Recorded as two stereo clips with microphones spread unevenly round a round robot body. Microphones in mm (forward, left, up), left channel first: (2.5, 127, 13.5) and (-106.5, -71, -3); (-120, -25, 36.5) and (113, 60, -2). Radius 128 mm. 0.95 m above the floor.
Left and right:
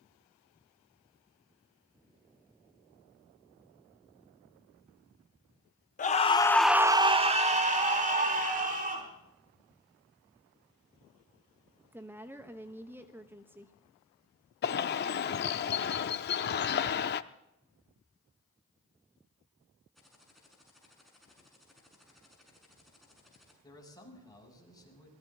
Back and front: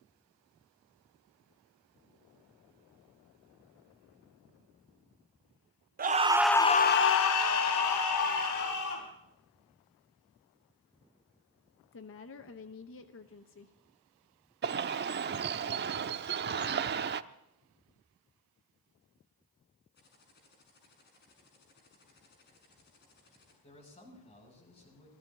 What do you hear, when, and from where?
6.0 s a scream: 10° left, 1.1 m; by 9.1 s 170° right, 3.5 m
11.9 s a woman speaking: 165° left, 1.1 m
14.6 s a bird: 65° left, 0.6 m
19.9 s typing on a keyboard: 150° left, 6.5 m
23.6 s a man speaking: 135° left, 6.5 m